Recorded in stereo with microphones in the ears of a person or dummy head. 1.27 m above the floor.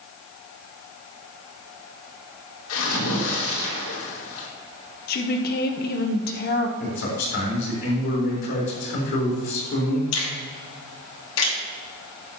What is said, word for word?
She became even At terrible. such times, the angler may try to temper with a spoon.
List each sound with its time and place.
2.7 s a splash: 85° left, 3.5 m
5.1 s a woman speaking: 45° left (ahead or behind), 1.4 m
6.8 s a man speaking: 50° left (ahead or behind), 4 m
10.1 s a finger snap: 75° left (ahead or behind), 2.5 m